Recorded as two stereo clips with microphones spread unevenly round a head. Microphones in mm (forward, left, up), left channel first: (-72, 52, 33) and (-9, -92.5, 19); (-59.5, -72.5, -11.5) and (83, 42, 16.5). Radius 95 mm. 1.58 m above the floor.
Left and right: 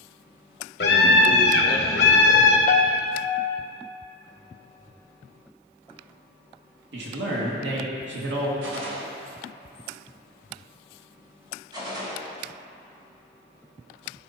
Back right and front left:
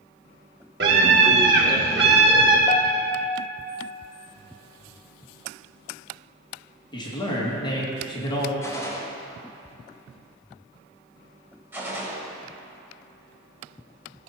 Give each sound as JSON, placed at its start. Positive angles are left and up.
{"t": 0.8, "sound": "a scream", "azimuth_deg": 75, "distance_m": 1.6}
{"t": 2.7, "sound": "a piano", "azimuth_deg": 150, "distance_m": 0.5}
{"t": 6.9, "sound": "a man speaking", "azimuth_deg": -70, "distance_m": 1.8}
{"t": 8.6, "sound": "a gunshot", "azimuth_deg": -65, "distance_m": 1.5}
{"t": 11.7, "sound": "a gunshot", "azimuth_deg": -10, "distance_m": 1.5}